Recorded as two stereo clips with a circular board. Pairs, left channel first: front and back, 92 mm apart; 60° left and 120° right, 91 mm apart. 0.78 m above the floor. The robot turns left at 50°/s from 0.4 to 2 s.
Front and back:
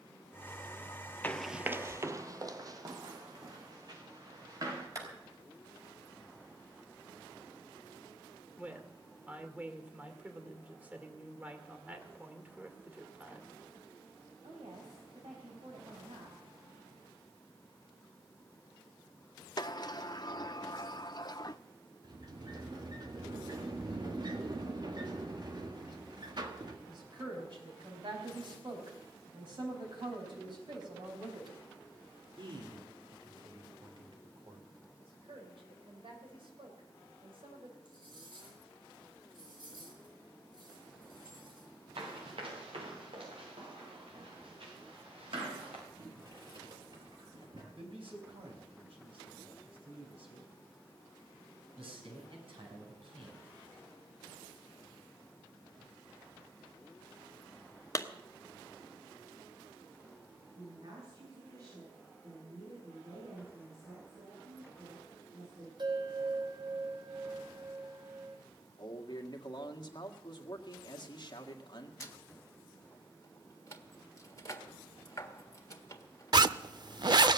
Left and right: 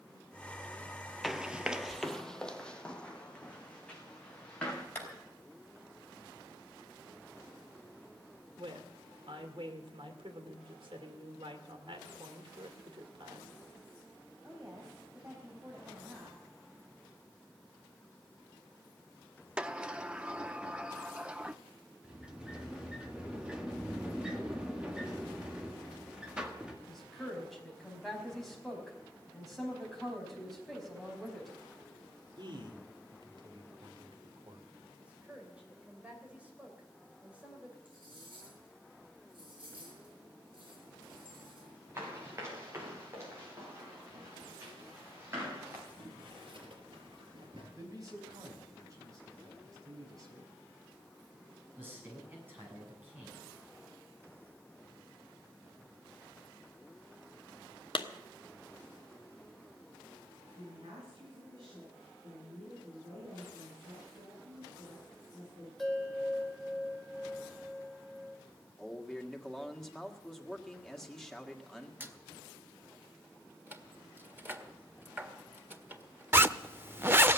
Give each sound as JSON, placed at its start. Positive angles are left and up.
{"t": 1.2, "sound": "running footsteps", "azimuth_deg": -30, "distance_m": 0.8}
{"t": 5.0, "sound": "a clap", "azimuth_deg": 125, "distance_m": 5.5}
{"t": 8.6, "sound": "a woman speaking", "azimuth_deg": -110, "distance_m": 2.5}
{"t": 14.4, "sound": "a woman speaking", "azimuth_deg": 175, "distance_m": 4.5}
{"t": 19.6, "sound": "a sliding door", "azimuth_deg": -40, "distance_m": 0.5}
{"t": 22.0, "sound": "a sliding door", "azimuth_deg": 160, "distance_m": 1.7}
{"t": 26.9, "sound": "a woman speaking", "azimuth_deg": 145, "distance_m": 5.0}
{"t": 32.4, "sound": "a man speaking", "azimuth_deg": -150, "distance_m": 2.0}
{"t": 35.0, "sound": "a woman speaking", "azimuth_deg": 165, "distance_m": 4.0}
{"t": 37.9, "sound": "cutlery clinking", "azimuth_deg": -150, "distance_m": 8.0}
{"t": 42.0, "sound": "running footsteps", "azimuth_deg": 180, "distance_m": 5.0}
{"t": 45.9, "sound": "boiling", "azimuth_deg": -150, "distance_m": 4.5}
{"t": 47.7, "sound": "a man speaking", "azimuth_deg": -170, "distance_m": 4.5}
{"t": 51.8, "sound": "a man speaking", "azimuth_deg": 170, "distance_m": 6.5}
{"t": 58.0, "sound": "a clap", "azimuth_deg": 55, "distance_m": 1.0}
{"t": 60.5, "sound": "a woman speaking", "azimuth_deg": -160, "distance_m": 8.5}
{"t": 65.8, "sound": "a bell", "azimuth_deg": 150, "distance_m": 3.0}
{"t": 68.8, "sound": "a man speaking", "azimuth_deg": -25, "distance_m": 1.7}
{"t": 72.0, "sound": "a squeak", "azimuth_deg": -55, "distance_m": 1.7}
{"t": 76.3, "sound": "a zipper", "azimuth_deg": 180, "distance_m": 0.5}